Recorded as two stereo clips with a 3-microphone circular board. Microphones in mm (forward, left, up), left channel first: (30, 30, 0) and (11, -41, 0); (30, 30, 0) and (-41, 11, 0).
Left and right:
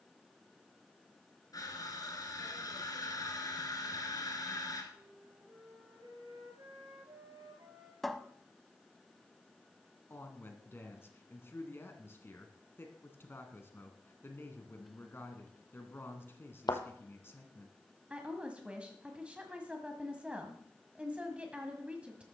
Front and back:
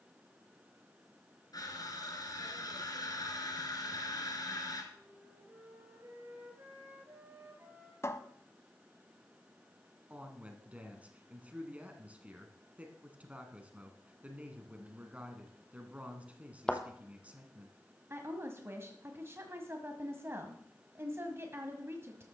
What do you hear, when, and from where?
1.5 s crushing: 45° left, 2.0 m
4.9 s a flute: 115° right, 5.5 m
8.0 s a cupboard door: 15° right, 0.8 m
10.1 s a woman speaking: 125° left, 2 m
16.7 s a thud: 95° left, 1.5 m
18.1 s a woman speaking: 165° right, 1.6 m